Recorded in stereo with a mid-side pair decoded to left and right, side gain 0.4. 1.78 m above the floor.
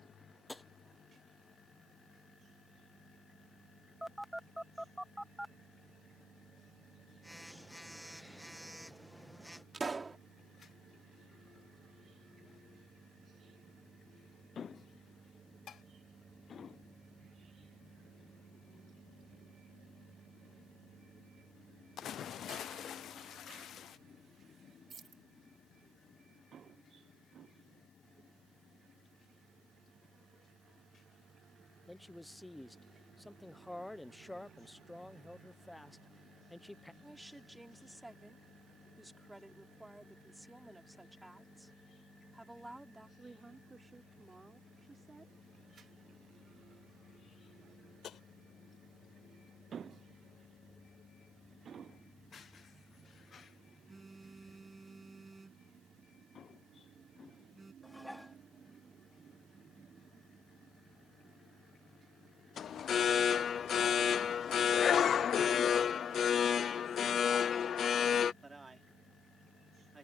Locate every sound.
0.5 s tapping: 20° left
4.0 s a phone buzzing: straight ahead
9.7 s a pop: 30° right
15.7 s dishes clattering: 65° left
22.0 s a splash: 65° left
24.9 s keys jangling: 50° right
31.9 s a man speaking: 10° left
37.0 s a woman speaking: 10° right
43.2 s a woman speaking: 25° right
48.0 s tapping: 65° left
53.9 s a phone buzzing: 20° right
57.8 s dishes clattering: 5° left
62.6 s an alarm: 60° left
68.4 s a man speaking: 25° right